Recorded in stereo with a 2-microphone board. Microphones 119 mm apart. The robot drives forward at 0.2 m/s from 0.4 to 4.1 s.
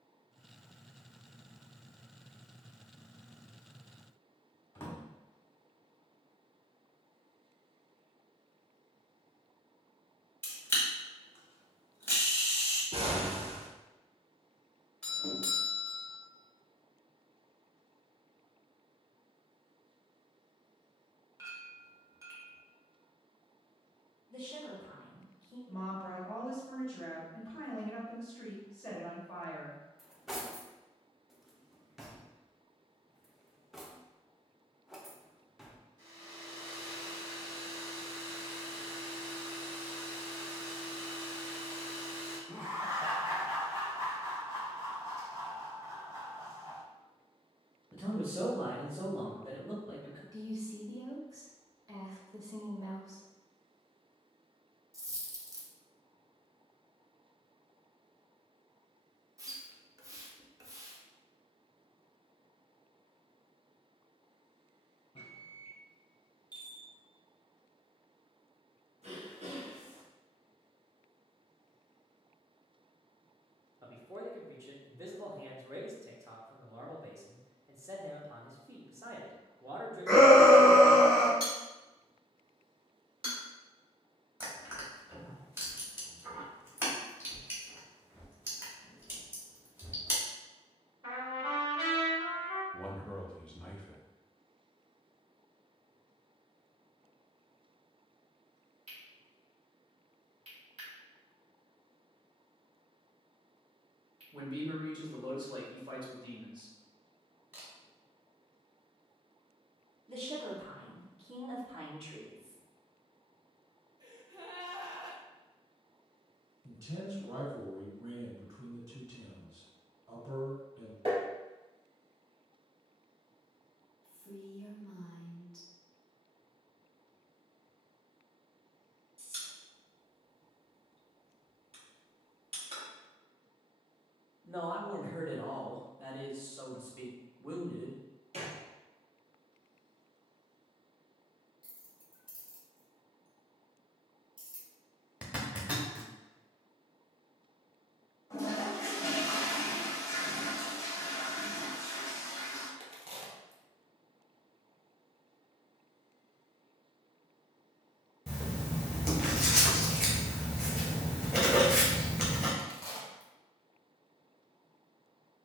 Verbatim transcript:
The sugar pine. Keep Mom brought all his furniture out and piling it up in the street, set it on fire. The tone was so wide and so long that it looked like a... Do you see the oaks? Asked the Singing Mouse. But before they could reach it, invisible hands raised Tick-Tock from the marble basin and set him upon his feet beside it. Water dripping. One hurled his knife at. When Beamer reaches the Lotus Lake, he fights with demons. The Sugar Pine, king of pine trees. Intense rivalry ran between the two towns, Upper and... Free your mind. No, I weren't hurt at all. That is, so to speak, wounded.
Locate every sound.
4.8 s a drawer: 20° left (ahead or behind), 1.2 m
10.4 s a camera shutter: 20° left (ahead or behind), 1.0 m
12.9 s an explosion: 60° right (ahead or behind), 0.6 m
15.0 s a doorbell: 5° left (ahead or behind), 1.1 m
21.4 s a clink: 25° right (ahead or behind), 0.6 m
24.3 s a woman speaking: 40° right (ahead or behind), 1.1 m
25.7 s a woman speaking: 5° left (ahead or behind), 1.2 m
30.0 s cutlery clinking: 5° right (ahead or behind), 0.5 m
36.0 s a hair dryer: 40° right (ahead or behind), 1.7 m
42.5 s laughter: 25° right (ahead or behind), 1.6 m
47.9 s a man speaking: 20° right (ahead or behind), 1.1 m
50.3 s a woman speaking: 30° right (ahead or behind), 1.0 m
54.9 s a dropped coin: 30° right (ahead or behind), 0.6 m
59.4 s a splash: 30° right (ahead or behind), 0.6 m
65.2 s a microwave: 50° left (ahead or behind), 0.7 m
66.5 s a chime: 35° left (ahead or behind), 0.5 m
69.0 s throat clearing: 75° right (ahead or behind), 0.8 m
73.8 s a man speaking: 25° right (ahead or behind), 0.8 m
80.1 s a shout: centre (ahead or behind), 1.3 m
81.4 s a bell: 50° right (ahead or behind), 1.9 m
84.4 s crushing: 20° right (ahead or behind), 1.1 m
91.0 s a trumpet: 35° right (ahead or behind), 1.5 m
92.7 s a man speaking: 10° left (ahead or behind), 0.6 m
98.9 s cutlery clinking: 75° right (ahead or behind), 1.6 m
104.3 s a man speaking: 40° right (ahead or behind), 1.2 m
107.5 s a camera shutter: 15° right (ahead or behind), 1.1 m
110.1 s a woman speaking: 60° right (ahead or behind), 1.4 m
114.0 s a gasp: 35° right (ahead or behind), 0.6 m
116.6 s a man speaking: 30° right (ahead or behind), 1.8 m
121.0 s tapping: 60° right (ahead or behind), 1.8 m
124.0 s a woman speaking: 5° left (ahead or behind), 1.1 m
129.2 s a pop: 60° right (ahead or behind), 1.2 m
134.4 s a man speaking: 20° right (ahead or behind), 0.9 m
138.3 s a gunshot: 70° right (ahead or behind), 0.7 m
141.6 s keys jangling: 45° right (ahead or behind), 1.0 m
145.2 s a zipper: 10° right (ahead or behind), 0.6 m
148.3 s a toilet flushing: 25° left (ahead or behind), 0.6 m
152.8 s a crack: 60° right (ahead or behind), 0.6 m
158.3 s writing: 5° right (ahead or behind), 1.4 m
162.6 s a crack: 30° left (ahead or behind), 1.0 m